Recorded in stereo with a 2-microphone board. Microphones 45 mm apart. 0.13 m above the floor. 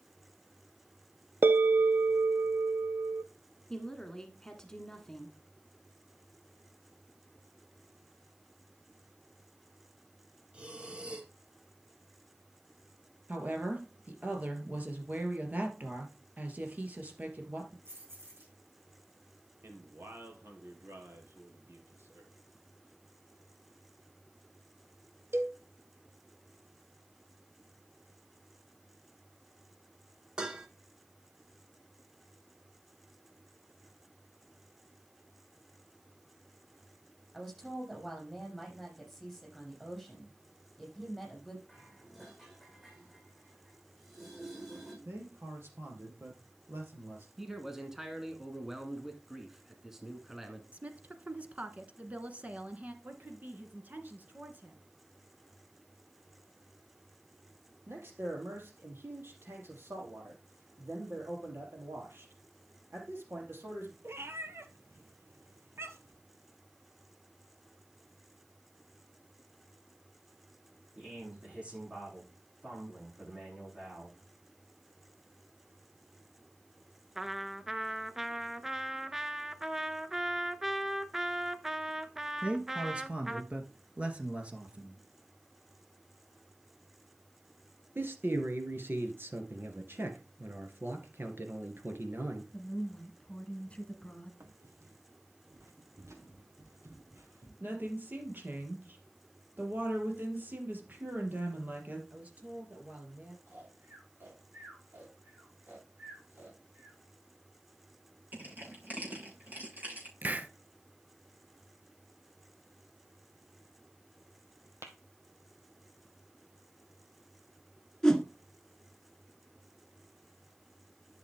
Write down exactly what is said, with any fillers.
He literally had to do nothing. However, the other was as wary of that dog as if he suspected what. And wild hunger drives will be concerned. I was told that while a man might not get seasick on the ocean, if he met a good... They corresponded, but less and less. Peter was entirely overwhelmed with grief at this new calamity. Smith took from his pocket the bill of sale and hand... What could be his intentions towards him? Next, they're immersed in huge tanks of salt water. Then they're opened up and washed. At this point, the sorters... He aimed the hissing bottle, fumbling for the manual valve. They corresponded, but less and less often. This theory received something of a check when our flock counted only twenty-nine. The moonlight poured in through the broad. Nothing seemed changed. The water within seemed as pure and diamond-like as... I was told that while man...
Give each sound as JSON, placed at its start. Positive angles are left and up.
{"t": 1.4, "sound": "a bell", "side_deg": -50, "distance_m": 0.7}
{"t": 3.7, "sound": "a woman speaking", "side_deg": 15, "distance_m": 1.4}
{"t": 10.5, "sound": "breathing", "side_deg": -25, "distance_m": 2.0}
{"t": 13.3, "sound": "a woman speaking", "side_deg": -35, "distance_m": 3.0}
{"t": 17.9, "sound": "keys jangling", "side_deg": -55, "distance_m": 5.5}
{"t": 19.6, "sound": "a man speaking", "side_deg": -65, "distance_m": 3.5}
{"t": 25.3, "sound": "a cowbell", "side_deg": -65, "distance_m": 1.1}
{"t": 30.4, "sound": "dishes clattering", "side_deg": -20, "distance_m": 1.2}
{"t": 37.3, "sound": "a woman speaking", "side_deg": -5, "distance_m": 6.5}
{"t": 41.7, "sound": "dishes clattering", "side_deg": -5, "distance_m": 5.5}
{"t": 45.0, "sound": "a man speaking", "side_deg": -60, "distance_m": 4.0}
{"t": 47.4, "sound": "a man speaking", "side_deg": -10, "distance_m": 1.5}
{"t": 50.7, "sound": "a woman speaking", "side_deg": -30, "distance_m": 1.3}
{"t": 53.0, "sound": "a woman speaking", "side_deg": -40, "distance_m": 1.8}
{"t": 57.9, "sound": "a man speaking", "side_deg": -55, "distance_m": 3.5}
{"t": 64.0, "sound": "a cat meowing", "side_deg": -65, "distance_m": 1.1}
{"t": 71.0, "sound": "a man speaking", "side_deg": -25, "distance_m": 8.5}
{"t": 77.2, "sound": "a trumpet", "side_deg": -10, "distance_m": 0.6}
{"t": 82.4, "sound": "a man speaking", "side_deg": -25, "distance_m": 2.0}
{"t": 88.0, "sound": "a man speaking", "side_deg": -50, "distance_m": 2.0}
{"t": 92.5, "sound": "a woman speaking", "side_deg": 30, "distance_m": 1.7}
{"t": 94.4, "sound": "footsteps", "side_deg": -70, "distance_m": 2.5}
{"t": 97.6, "sound": "a woman speaking", "side_deg": -40, "distance_m": 4.0}
{"t": 102.1, "sound": "a woman speaking", "side_deg": -30, "distance_m": 3.0}
{"t": 103.5, "sound": "snoring", "side_deg": -55, "distance_m": 6.5}
{"t": 108.3, "sound": "crushing", "side_deg": -35, "distance_m": 9.0}
{"t": 110.2, "sound": "a hiss", "side_deg": -35, "distance_m": 0.8}
{"t": 114.8, "sound": "tapping", "side_deg": -75, "distance_m": 1.6}
{"t": 118.0, "sound": "a whoosh", "side_deg": 10, "distance_m": 1.3}